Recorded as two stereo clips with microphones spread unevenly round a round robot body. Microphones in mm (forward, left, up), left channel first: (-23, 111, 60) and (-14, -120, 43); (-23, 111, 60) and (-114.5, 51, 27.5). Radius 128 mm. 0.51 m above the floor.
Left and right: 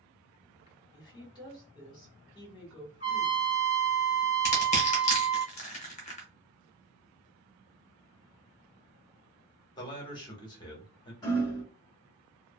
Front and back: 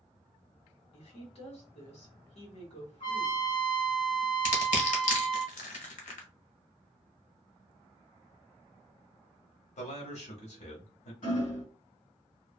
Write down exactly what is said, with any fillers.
If he does this, he may go free. The latter shook his head and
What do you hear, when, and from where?
0.9 s a woman speaking: 25° left, 1.6 m
3.0 s a trumpet: 10° right, 1.5 m
4.5 s crushing: 30° left, 0.8 m
9.8 s a man speaking: 20° left, 1.1 m
11.2 s hammering: 20° left, 1.5 m